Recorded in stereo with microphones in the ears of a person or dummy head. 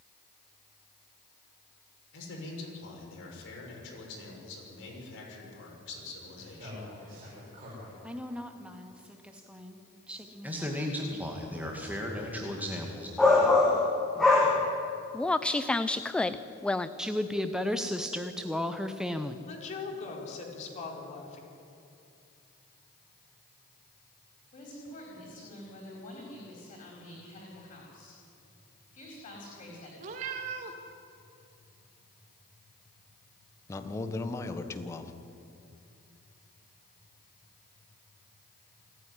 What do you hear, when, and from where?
2.1 s a man speaking: 75° left (ahead or behind), 6.5 m
6.3 s a man speaking: 40° right (ahead or behind), 6.5 m
8.0 s a woman speaking: 5° right (ahead or behind), 2 m
10.4 s a man speaking: 10° right (ahead or behind), 2.5 m
13.2 s a shout: 5° left (ahead or behind), 1.9 m
15.1 s a woman speaking: 5° left (ahead or behind), 0.6 m
17.0 s a woman speaking: centre (ahead or behind), 0.9 m
19.5 s a woman speaking: 45° left (ahead or behind), 4.5 m
24.5 s a woman speaking: 40° left (ahead or behind), 5 m
30.0 s a cat meowing: 45° right (ahead or behind), 1.8 m
33.7 s a man speaking: 20° left (ahead or behind), 1.4 m